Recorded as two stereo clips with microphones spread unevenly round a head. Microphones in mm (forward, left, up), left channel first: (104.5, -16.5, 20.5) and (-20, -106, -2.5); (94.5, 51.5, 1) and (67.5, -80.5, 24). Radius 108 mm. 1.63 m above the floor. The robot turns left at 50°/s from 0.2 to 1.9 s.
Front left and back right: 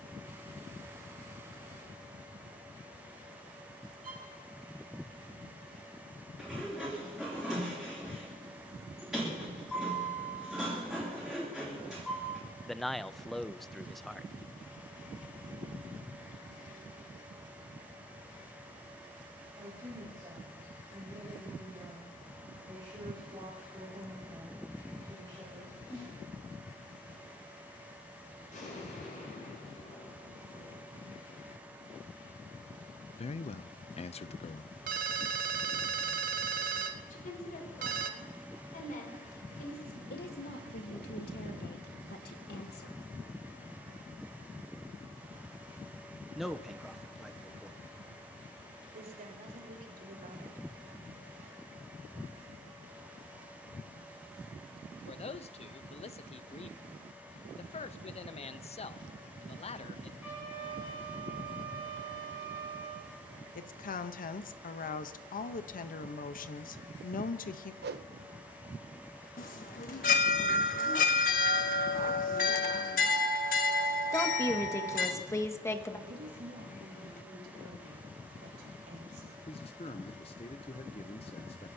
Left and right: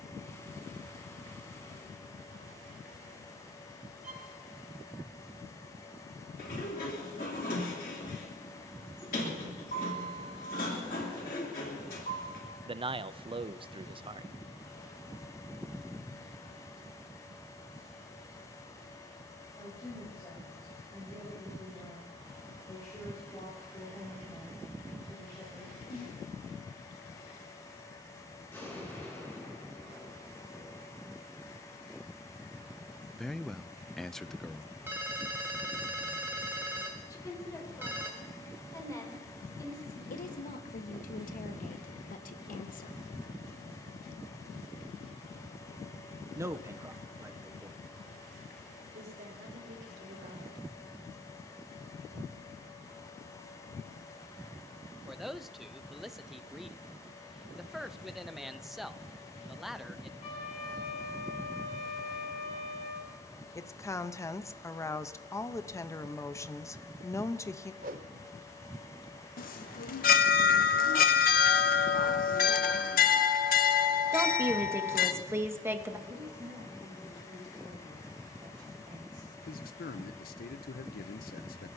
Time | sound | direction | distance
4.0 | a violin | 120° right | 4.5 m
6.4 | a sliding door | 125° left | 3 m
12.7 | a man speaking | 50° right | 0.6 m
19.6 | a woman speaking | 145° left | 5 m
25.9 | a snare drum | 100° left | 9 m
28.5 | an explosion | 5° left | 9 m
33.2 | a man speaking | 10° right | 0.5 m
34.9 | a ringtone | 170° right | 0.7 m
37.1 | a woman speaking | 15° left | 5.5 m
40.1 | a woman speaking | 70° left | 1.4 m
46.4 | a man speaking | 50° right | 0.7 m
48.9 | a woman speaking | 130° right | 5 m
55.1 | a man speaking | 15° right | 0.8 m
60.2 | a trumpet | 135° left | 9 m
63.5 | a woman speaking | 10° left | 0.9 m
67.8 | a whoosh | 140° right | 0.6 m
69.4 | a chime | 80° left | 0.9 m
74.1 | a woman speaking | 35° right | 1.9 m
76.1 | a woman speaking | 160° right | 5 m
79.5 | a man speaking | 95° left | 0.7 m